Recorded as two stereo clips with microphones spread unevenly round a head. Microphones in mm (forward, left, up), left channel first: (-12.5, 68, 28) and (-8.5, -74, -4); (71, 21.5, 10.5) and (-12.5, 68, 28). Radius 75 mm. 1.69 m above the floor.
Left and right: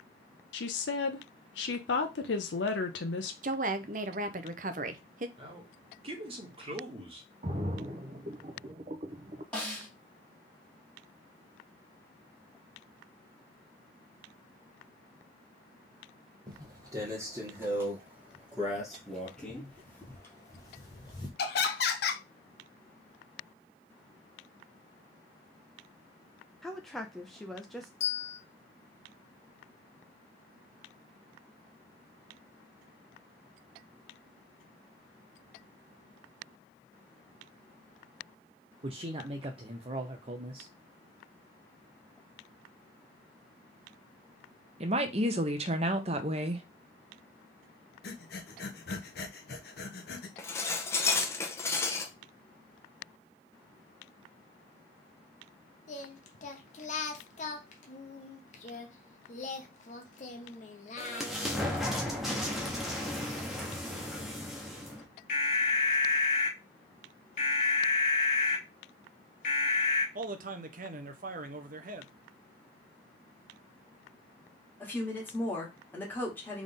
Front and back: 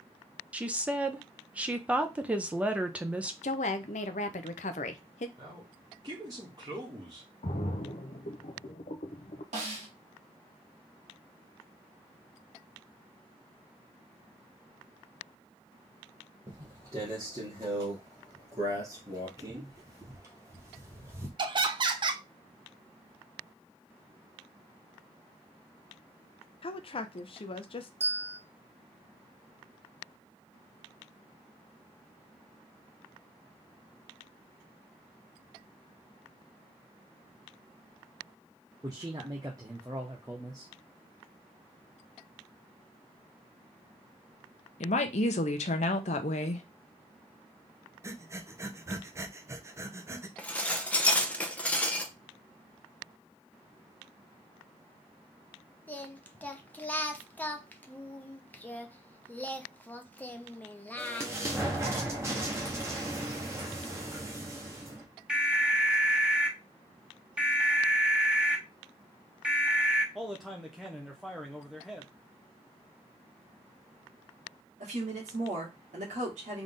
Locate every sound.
0.5 s a woman speaking: 75° left, 0.8 m
3.4 s a woman speaking: 45° right, 0.7 m
5.4 s a man speaking: 145° right, 2 m
7.4 s a splash: 30° right, 0.7 m
9.5 s a snare drum: 170° left, 2 m
16.5 s footsteps: 160° right, 2.5 m; by 21.3 s 115° left, 2 m
21.4 s laughter: 110° left, 1.1 m
26.6 s a woman speaking: 5° left, 0.5 m
28.0 s a bell: 100° left, 1.0 m
38.8 s a man speaking: 145° right, 0.6 m
44.8 s a woman speaking: 35° right, 0.9 m
48.0 s breathing: 95° left, 0.9 m
50.4 s dishes clattering: 55° left, 0.8 m
55.9 s singing: 45° left, 0.9 m
61.0 s an explosion: 165° left, 1.2 m
65.3 s an alarm: 80° left, 1.6 m
70.2 s a man speaking: 125° right, 0.8 m
74.8 s a woman speaking: 170° left, 2 m